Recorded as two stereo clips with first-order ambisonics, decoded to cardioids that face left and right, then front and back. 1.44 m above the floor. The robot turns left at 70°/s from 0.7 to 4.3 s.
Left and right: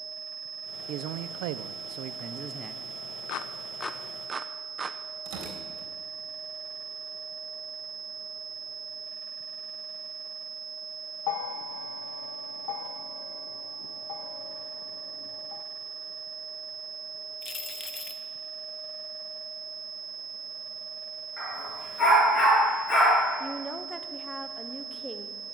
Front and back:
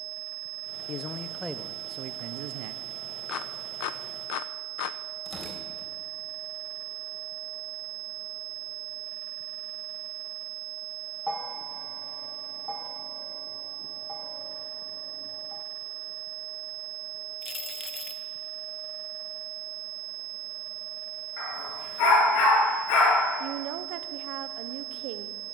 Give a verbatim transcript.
He is only a clay boy, so he cranes his neck. You know that we have a new king,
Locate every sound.
0.9 s a man speaking: 50° right, 0.6 m; by 2.8 s 175° left, 0.6 m
3.3 s a clap: 55° left, 0.6 m; by 5.0 s 20° right, 0.6 m
5.2 s tearing paper: 75° right, 3.5 m
11.3 s a bell: 90° left, 0.8 m
17.4 s keys jangling: 45° left, 0.9 m
21.4 s a dog barking: 15° left, 7.5 m
23.4 s a woman speaking: straight behind, 0.8 m